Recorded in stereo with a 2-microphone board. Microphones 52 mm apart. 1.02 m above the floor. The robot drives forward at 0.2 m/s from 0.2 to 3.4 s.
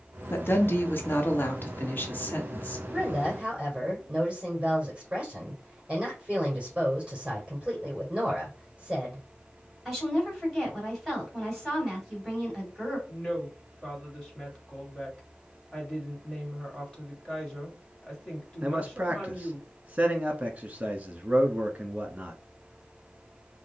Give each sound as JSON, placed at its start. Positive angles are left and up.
{"t": 0.3, "sound": "a woman speaking", "side_deg": 45, "distance_m": 1.2}
{"t": 2.9, "sound": "a woman speaking", "side_deg": -25, "distance_m": 3.0}
{"t": 9.8, "sound": "a woman speaking", "side_deg": 0, "distance_m": 3.5}
{"t": 13.1, "sound": "a woman speaking", "side_deg": 5, "distance_m": 2.5}
{"t": 18.6, "sound": "a man speaking", "side_deg": -25, "distance_m": 1.3}